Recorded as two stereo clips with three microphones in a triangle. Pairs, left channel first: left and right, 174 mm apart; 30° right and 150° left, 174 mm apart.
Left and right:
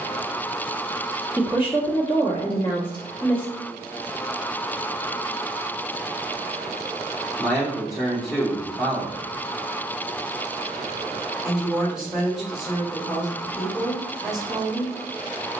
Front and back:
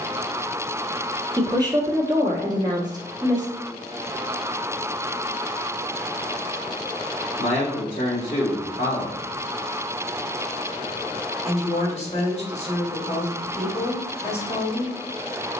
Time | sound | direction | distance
1.4 | a woman speaking | 110° left | 1.2 m
7.4 | a man speaking | 15° left | 1.4 m
11.4 | a woman speaking | 5° right | 1.4 m